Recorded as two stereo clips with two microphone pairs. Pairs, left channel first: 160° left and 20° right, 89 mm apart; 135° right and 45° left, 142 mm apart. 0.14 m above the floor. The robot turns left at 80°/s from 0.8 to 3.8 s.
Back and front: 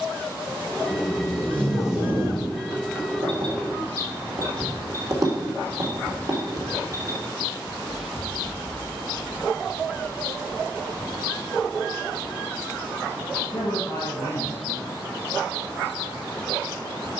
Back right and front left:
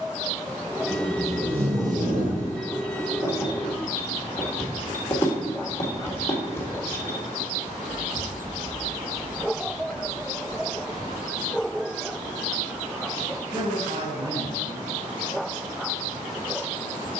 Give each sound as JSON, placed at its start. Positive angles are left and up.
{"t": 0.9, "sound": "tape being pulled", "azimuth_deg": 145, "distance_m": 1.6}
{"t": 3.2, "sound": "keys jangling", "azimuth_deg": -15, "distance_m": 3.0}
{"t": 7.6, "sound": "running footsteps", "azimuth_deg": 75, "distance_m": 3.0}
{"t": 13.5, "sound": "a man speaking", "azimuth_deg": 100, "distance_m": 3.0}